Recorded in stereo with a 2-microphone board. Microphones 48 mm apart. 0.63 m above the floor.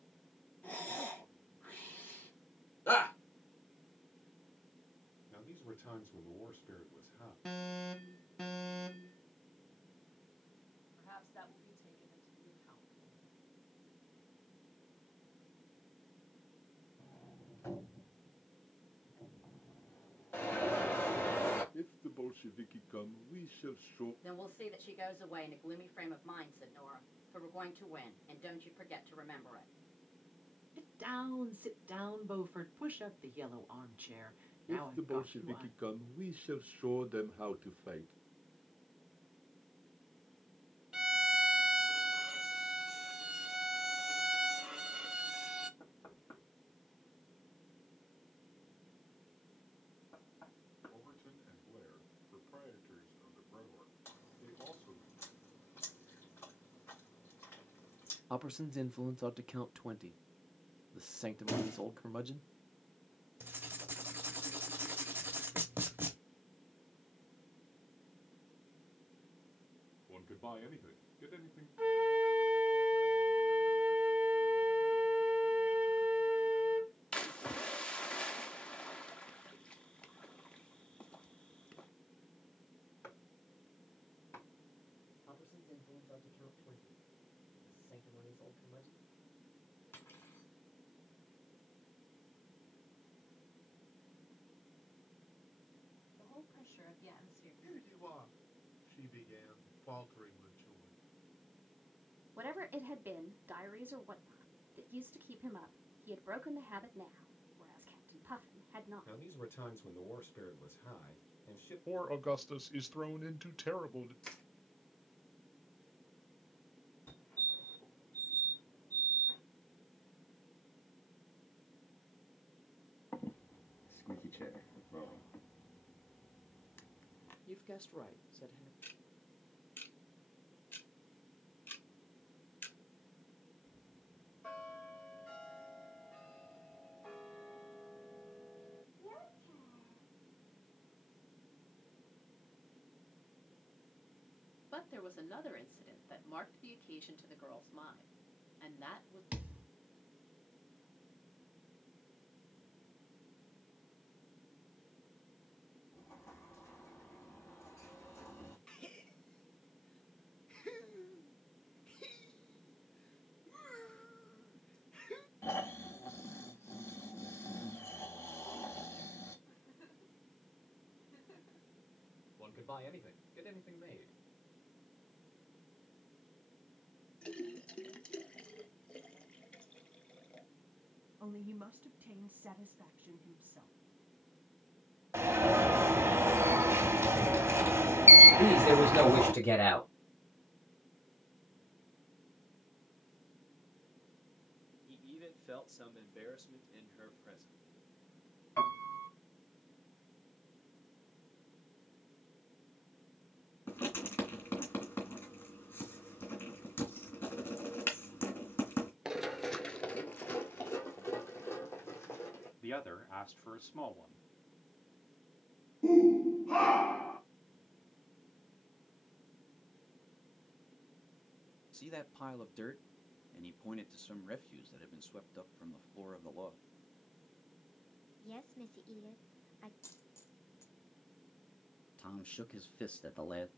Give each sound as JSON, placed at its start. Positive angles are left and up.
{"t": 0.6, "sound": "breathing", "side_deg": 40, "distance_m": 2.5}
{"t": 2.9, "sound": "a shout", "side_deg": 65, "distance_m": 2.0}
{"t": 5.3, "sound": "a man speaking", "side_deg": 50, "distance_m": 1.9}
{"t": 7.5, "sound": "an alarm", "side_deg": 10, "distance_m": 1.4}
{"t": 11.0, "sound": "a woman speaking", "side_deg": 70, "distance_m": 3.5}
{"t": 17.0, "sound": "a sliding door", "side_deg": 80, "distance_m": 1.4}
{"t": 20.3, "sound": "an alarm", "side_deg": 55, "distance_m": 1.9}
{"t": 21.7, "sound": "a man speaking", "side_deg": 40, "distance_m": 0.9}
{"t": 24.2, "sound": "a woman speaking", "side_deg": 40, "distance_m": 1.9}
{"t": 30.8, "sound": "a woman speaking", "side_deg": -35, "distance_m": 1.3}
{"t": 34.7, "sound": "a man speaking", "side_deg": -30, "distance_m": 0.8}
{"t": 40.9, "sound": "a violin", "side_deg": -15, "distance_m": 0.6}
{"t": 45.8, "sound": "knocking", "side_deg": 70, "distance_m": 2.5}
{"t": 50.9, "sound": "a man speaking", "side_deg": 25, "distance_m": 2.0}
{"t": 54.0, "sound": "chewing", "side_deg": 65, "distance_m": 3.0}
{"t": 58.3, "sound": "a man speaking", "side_deg": -15, "distance_m": 0.7}
{"t": 61.5, "sound": "a door slam", "side_deg": 80, "distance_m": 1.9}
{"t": 63.4, "sound": "writing", "side_deg": -50, "distance_m": 1.3}
{"t": 70.1, "sound": "a man speaking", "side_deg": 30, "distance_m": 1.0}
{"t": 71.8, "sound": "a flute", "side_deg": -30, "distance_m": 0.9}
{"t": 77.1, "sound": "a splash", "side_deg": 25, "distance_m": 0.8}
{"t": 83.0, "sound": "chopping", "side_deg": 65, "distance_m": 3.0}
{"t": 85.3, "sound": "a man speaking", "side_deg": 55, "distance_m": 1.9}
{"t": 89.9, "sound": "cutlery clinking", "side_deg": 60, "distance_m": 2.5}
{"t": 96.2, "sound": "a woman speaking", "side_deg": 75, "distance_m": 3.0}
{"t": 97.6, "sound": "a man speaking", "side_deg": 55, "distance_m": 2.5}
{"t": 102.4, "sound": "a woman speaking", "side_deg": -45, "distance_m": 1.3}
{"t": 109.0, "sound": "a man speaking", "side_deg": 60, "distance_m": 1.8}
{"t": 111.9, "sound": "a man speaking", "side_deg": 0, "distance_m": 0.8}
{"t": 114.2, "sound": "crushing", "side_deg": 20, "distance_m": 1.3}
{"t": 117.1, "sound": "a fire alarm", "side_deg": 60, "distance_m": 3.5}
{"t": 123.1, "sound": "a squeak", "side_deg": 55, "distance_m": 0.9}
{"t": 127.5, "sound": "a woman speaking", "side_deg": 25, "distance_m": 0.8}
{"t": 128.8, "sound": "ticking", "side_deg": 45, "distance_m": 0.8}
{"t": 133.7, "sound": "a bell", "side_deg": 15, "distance_m": 1.9}
{"t": 139.0, "sound": "a child speaking", "side_deg": 70, "distance_m": 1.8}
{"t": 144.7, "sound": "a woman speaking", "side_deg": 40, "distance_m": 1.5}
{"t": 149.3, "sound": "a thud", "side_deg": -30, "distance_m": 1.6}
{"t": 155.9, "sound": "an explosion", "side_deg": 70, "distance_m": 3.0}
{"t": 158.7, "sound": "a gasp", "side_deg": 20, "distance_m": 0.6}
{"t": 165.4, "sound": "snoring", "side_deg": 70, "distance_m": 0.9}
{"t": 169.5, "sound": "a giggle", "side_deg": 60, "distance_m": 2.5}
{"t": 172.4, "sound": "a man speaking", "side_deg": 55, "distance_m": 2.0}
{"t": 177.2, "sound": "a splash", "side_deg": 25, "distance_m": 0.6}
{"t": 181.2, "sound": "a woman speaking", "side_deg": -35, "distance_m": 1.1}
{"t": 185.1, "sound": "an alarm", "side_deg": -70, "distance_m": 1.3}
{"t": 188.3, "sound": "a man speaking", "side_deg": 65, "distance_m": 2.5}
{"t": 194.9, "sound": "a man speaking", "side_deg": 0, "distance_m": 1.3}
{"t": 198.6, "sound": "a piano", "side_deg": 80, "distance_m": 1.9}
{"t": 203.7, "sound": "writing", "side_deg": 55, "distance_m": 2.0}
{"t": 209.1, "sound": "running footsteps", "side_deg": -15, "distance_m": 0.6}
{"t": 212.6, "sound": "a man speaking", "side_deg": 40, "distance_m": 1.2}
{"t": 215.8, "sound": "a shout", "side_deg": 20, "distance_m": 0.7}
{"t": 221.7, "sound": "a man speaking", "side_deg": 15, "distance_m": 0.6}
{"t": 228.2, "sound": "a woman speaking", "side_deg": 20, "distance_m": 0.7}
{"t": 229.8, "sound": "a dropped coin", "side_deg": 75, "distance_m": 1.0}
{"t": 232.0, "sound": "a man speaking", "side_deg": 30, "distance_m": 0.7}